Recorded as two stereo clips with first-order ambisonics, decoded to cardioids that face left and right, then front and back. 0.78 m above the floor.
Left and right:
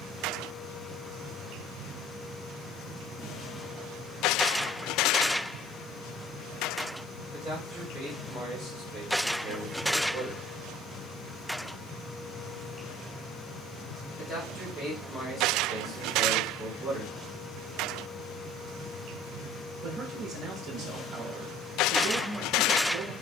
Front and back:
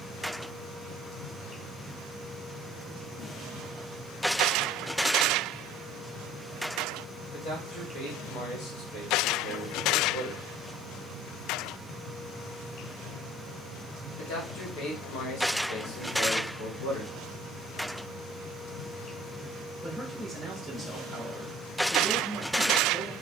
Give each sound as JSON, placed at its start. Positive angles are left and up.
{"t": 7.3, "sound": "a man speaking", "azimuth_deg": -10, "distance_m": 2.0}
{"t": 14.2, "sound": "a man speaking", "azimuth_deg": 0, "distance_m": 1.8}
{"t": 19.8, "sound": "a man speaking", "azimuth_deg": -85, "distance_m": 1.0}